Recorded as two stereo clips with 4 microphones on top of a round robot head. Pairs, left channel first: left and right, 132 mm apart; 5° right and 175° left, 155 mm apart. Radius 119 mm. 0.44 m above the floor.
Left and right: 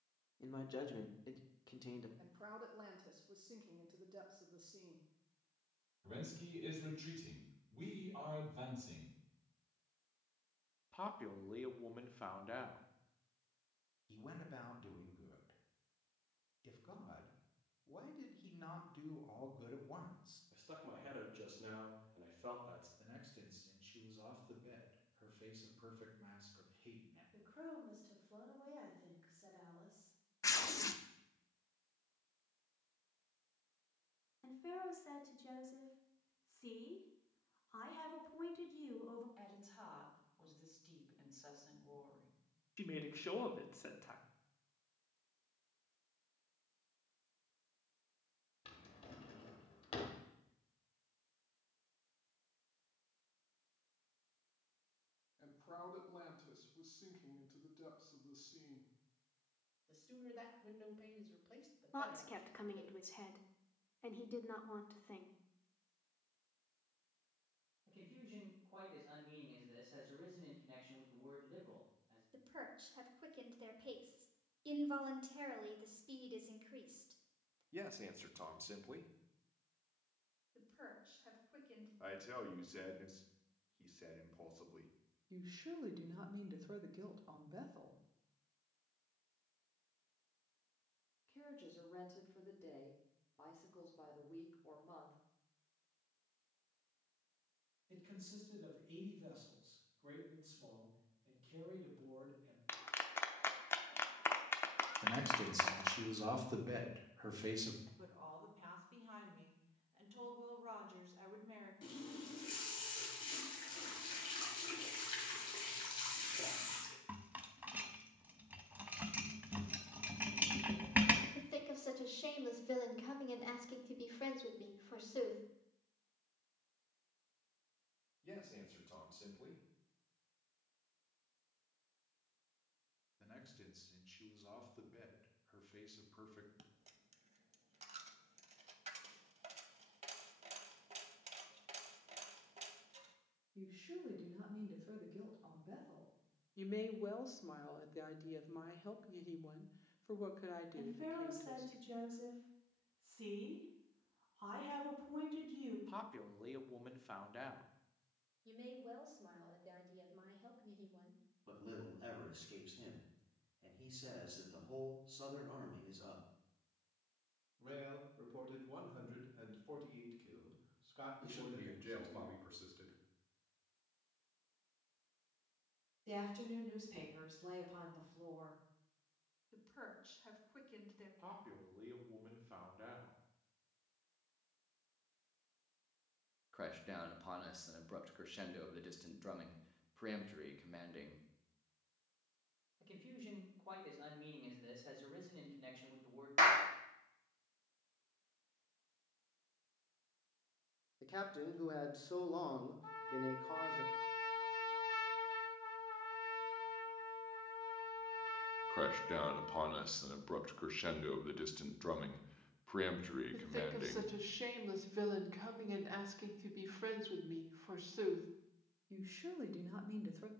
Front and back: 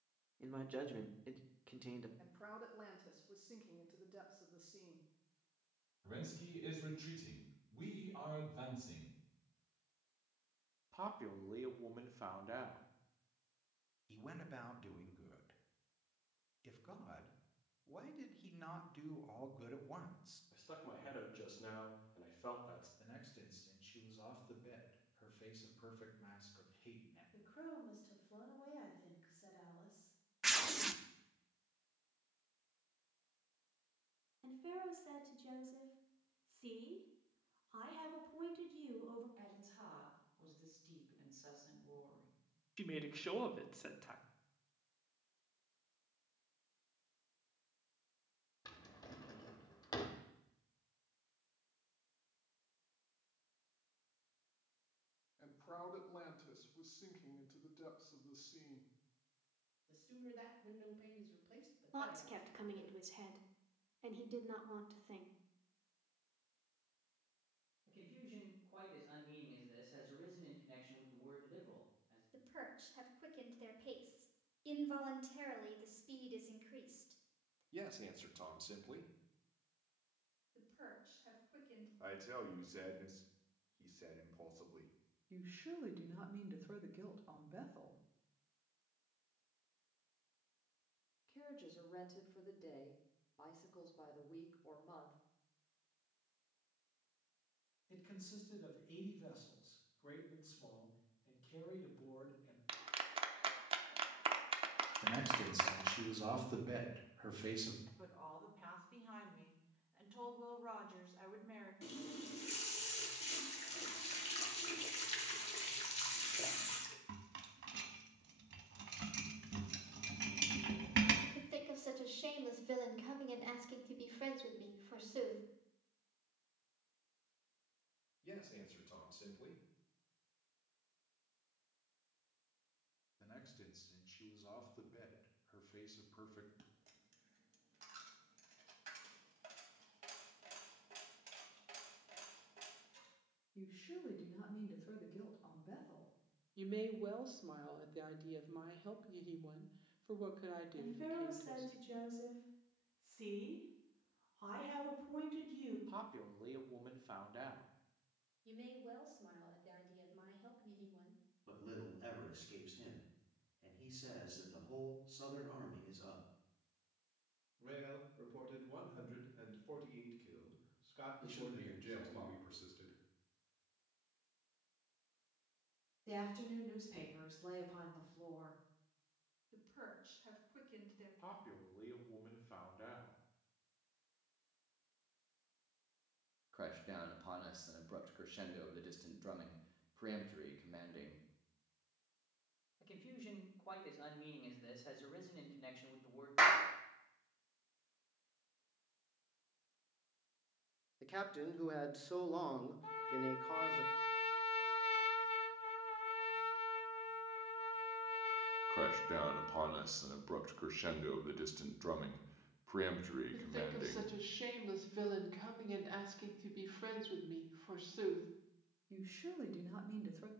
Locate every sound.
0.4 s a man speaking: 105° left, 0.8 m
2.2 s a woman speaking: 105° right, 0.8 m
6.0 s a man speaking: 115° right, 4 m
10.9 s a man speaking: 155° left, 0.7 m
14.1 s a man speaking: 85° left, 1.1 m
20.5 s a man speaking: 60° right, 1.7 m
23.0 s a man speaking: 50° right, 1.7 m
27.3 s a woman speaking: 30° right, 2 m
30.4 s tearing paper: 90° left, 0.5 m
34.4 s a woman speaking: 145° left, 1.6 m
39.4 s a woman speaking: 175° right, 3.5 m
42.8 s a woman speaking: 80° left, 0.7 m
48.6 s a drawer: 60° left, 0.9 m
55.4 s a woman speaking: 55° left, 1.2 m
59.9 s a woman speaking: straight behind, 2.5 m
61.9 s a woman speaking: 160° left, 1.0 m
67.9 s a man speaking: 140° right, 2.5 m
72.3 s a woman speaking: 135° right, 1.3 m
77.7 s a man speaking: 155° right, 0.9 m
80.5 s a woman speaking: 170° right, 2.5 m
82.0 s a man speaking: 165° right, 1.5 m
85.3 s a woman speaking: 120° right, 1.0 m
91.3 s a woman speaking: 35° left, 1.1 m
97.9 s a man speaking: 45° right, 3.5 m
102.7 s a clap: 155° left, 0.7 m
105.0 s a man speaking: 135° right, 1.2 m
107.9 s a woman speaking: 100° right, 1.9 m
111.8 s a running tap: 40° left, 1.2 m
117.1 s a rattle: 165° right, 0.6 m
121.3 s a woman speaking: 145° left, 1.1 m
128.2 s a man speaking: 10° left, 2 m
133.2 s a man speaking: straight ahead, 1.2 m
136.6 s a dropped coin: 125° right, 0.6 m
143.6 s a woman speaking: 60° right, 1.4 m
146.6 s a woman speaking: 140° left, 0.8 m
150.8 s a woman speaking: 135° right, 3.5 m
155.9 s a man speaking: 175° left, 0.9 m
158.4 s a woman speaking: 150° right, 2 m
161.5 s a man speaking: 140° right, 3.5 m
167.6 s a man speaking: 135° right, 3 m
171.2 s a man speaking: 160° right, 2.5 m
176.1 s a woman speaking: 105° right, 3 m
179.5 s a woman speaking: 170° left, 2 m
181.2 s a man speaking: 45° right, 1.2 m
186.5 s a man speaking: 175° right, 0.7 m
192.8 s a man speaking: 55° right, 1.9 m
196.4 s a clap: 95° right, 2.0 m
201.0 s a man speaking: 85° left, 0.9 m
202.8 s a trumpet: 40° left, 0.5 m
208.7 s a man speaking: 160° left, 0.7 m
213.3 s a woman speaking: 140° right, 1.2 m
218.9 s a woman speaking: 135° right, 1.0 m